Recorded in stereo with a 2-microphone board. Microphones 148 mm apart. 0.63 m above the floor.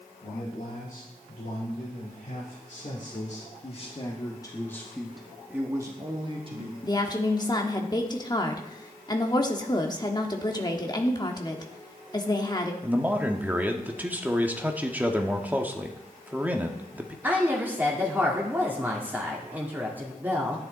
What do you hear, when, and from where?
0.2 s a man speaking: 70° left (ahead or behind), 3.5 m; by 6.7 s 40° right (ahead or behind), 1.7 m
6.8 s a woman speaking: 25° left (ahead or behind), 1.2 m
12.8 s a man speaking: 10° right (ahead or behind), 1.0 m
17.2 s a woman speaking: 10° right (ahead or behind), 1.6 m